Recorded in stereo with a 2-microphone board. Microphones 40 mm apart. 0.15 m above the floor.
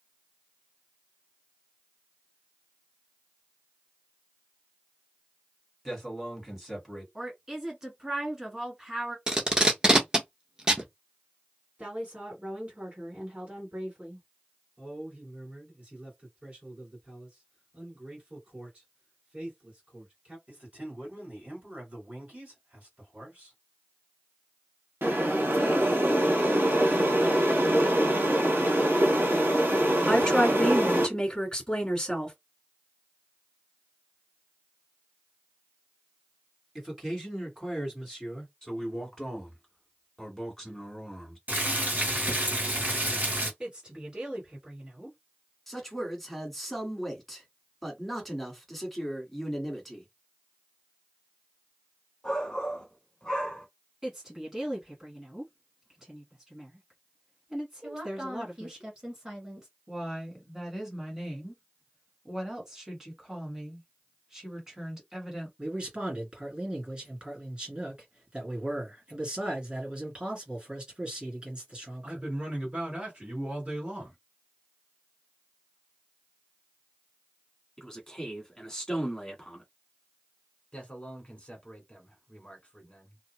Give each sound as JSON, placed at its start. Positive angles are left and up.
{"t": 5.8, "sound": "a man speaking", "side_deg": -5, "distance_m": 1.5}
{"t": 7.2, "sound": "a woman speaking", "side_deg": -15, "distance_m": 1.4}
{"t": 9.3, "sound": "tape being pulled", "side_deg": -20, "distance_m": 0.8}
{"t": 11.8, "sound": "a woman speaking", "side_deg": -30, "distance_m": 1.7}
{"t": 14.8, "sound": "a man speaking", "side_deg": -40, "distance_m": 2.0}
{"t": 20.5, "sound": "a man speaking", "side_deg": -45, "distance_m": 2.0}
{"t": 25.0, "sound": "boiling", "side_deg": -75, "distance_m": 0.9}
{"t": 30.1, "sound": "a woman speaking", "side_deg": 15, "distance_m": 2.0}
{"t": 36.8, "sound": "a man speaking", "side_deg": -10, "distance_m": 1.5}
{"t": 38.6, "sound": "a man speaking", "side_deg": 10, "distance_m": 1.6}
{"t": 41.5, "sound": "boiling", "side_deg": -50, "distance_m": 2.0}
{"t": 43.6, "sound": "a woman speaking", "side_deg": -25, "distance_m": 1.7}
{"t": 45.7, "sound": "a man speaking", "side_deg": 5, "distance_m": 1.2}
{"t": 52.2, "sound": "a shout", "side_deg": 20, "distance_m": 1.7}
{"t": 54.0, "sound": "a woman speaking", "side_deg": -10, "distance_m": 1.6}
{"t": 57.8, "sound": "a woman speaking", "side_deg": -25, "distance_m": 1.4}
{"t": 59.9, "sound": "a woman speaking", "side_deg": -10, "distance_m": 1.3}
{"t": 65.6, "sound": "a man speaking", "side_deg": -25, "distance_m": 2.0}
{"t": 72.0, "sound": "a man speaking", "side_deg": -30, "distance_m": 1.8}
{"t": 77.8, "sound": "a man speaking", "side_deg": 15, "distance_m": 1.1}
{"t": 80.7, "sound": "a man speaking", "side_deg": 30, "distance_m": 1.2}